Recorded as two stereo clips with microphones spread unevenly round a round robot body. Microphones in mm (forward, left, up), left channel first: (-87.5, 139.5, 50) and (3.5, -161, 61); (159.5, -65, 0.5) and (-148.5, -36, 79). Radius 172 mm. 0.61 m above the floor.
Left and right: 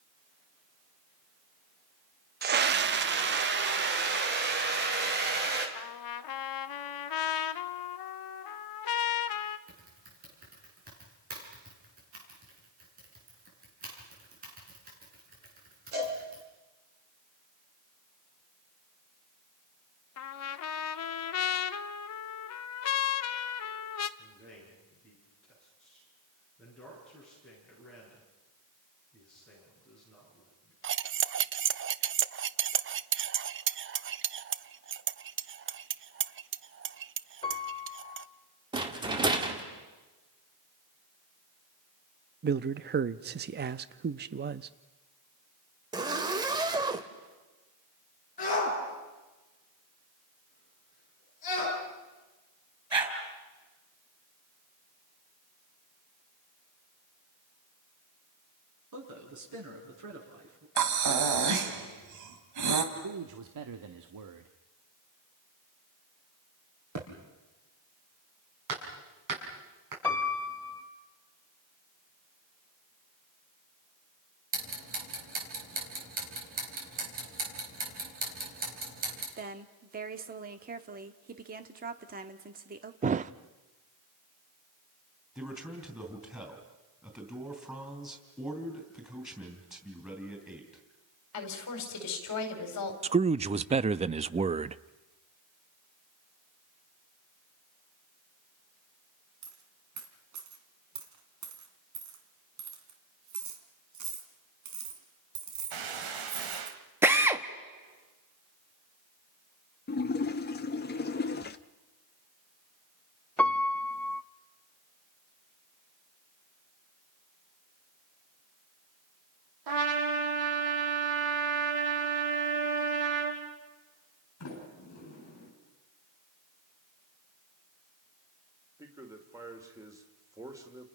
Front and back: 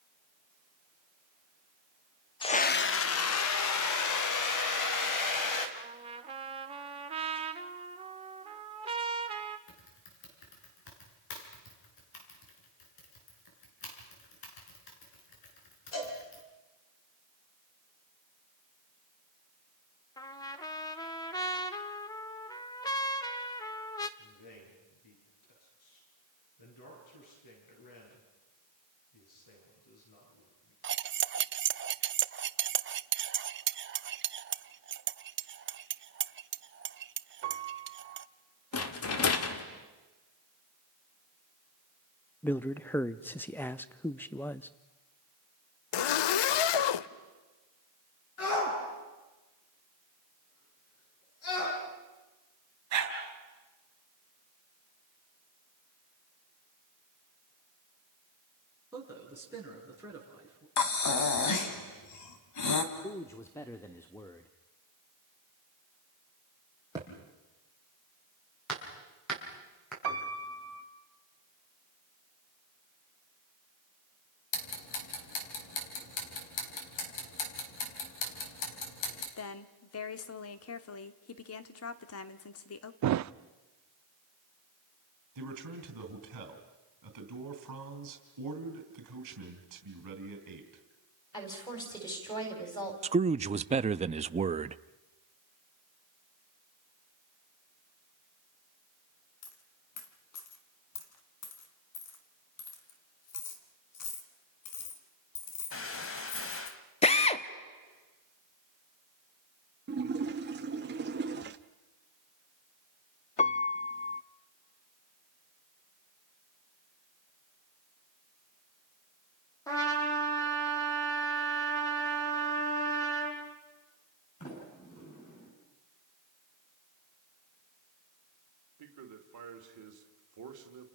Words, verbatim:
Then darts were spinning at random. The assailant does not love me. Mildred heard Sissy ask who she was. Clotho, the spinner of the thread of life. Coolidge was better than his word. Then, very slowly and carefully, he began to drop the diamonds into the oak. They returned to the hotel. At the door, Franz ordered the coachman to be ready at eight. I was forced to destroy the result. Scrooge was better than his word. That fires his force in it.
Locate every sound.
2.4 s a scream: 40° right, 0.9 m; by 5.7 s 10° right, 4 m
5.8 s a trumpet: 95° left, 1.2 m
9.7 s typing on a keyboard: 10° right, 6 m
15.9 s a cowbell: 10° right, 6.5 m
20.2 s a trumpet: 70° left, 0.9 m
24.2 s a man speaking: 20° left, 10 m
30.8 s cutlery clinking: 125° right, 0.7 m
37.4 s a piano: straight behind, 2 m
38.7 s a rattle: straight ahead, 2.0 m
42.4 s a man speaking: 55° right, 0.6 m
45.9 s a zipper: 5° left, 0.7 m
48.4 s a shout: 40° left, 9.5 m
52.9 s a dog barking: 150° right, 4.5 m
58.9 s a man speaking: 105° right, 8.5 m
60.8 s breathing: 35° right, 2.5 m
62.9 s a man speaking: 75° right, 1.2 m
67.0 s a thud: 105° right, 6 m
68.7 s hammering: 95° right, 7 m
70.0 s a piano: 170° right, 2.5 m
74.5 s ticking: 10° right, 4 m
79.4 s a woman speaking: 15° right, 1.5 m
83.0 s a thud: 140° right, 0.5 m
85.3 s a man speaking: 155° right, 3.5 m
91.3 s a woman speaking: 70° left, 4.5 m
93.0 s a man speaking: 110° right, 0.6 m
99.4 s a dropped coin: 30° right, 3 m
105.7 s a gunshot: 50° right, 2.5 m
107.0 s a drill: 5° left, 1.2 m
109.9 s a splash: 120° left, 1.0 m
113.4 s a piano: 25° left, 0.6 m
119.7 s a trumpet: 85° right, 6 m
124.4 s a sliding door: 60° left, 9 m
128.8 s a man speaking: 155° right, 2.5 m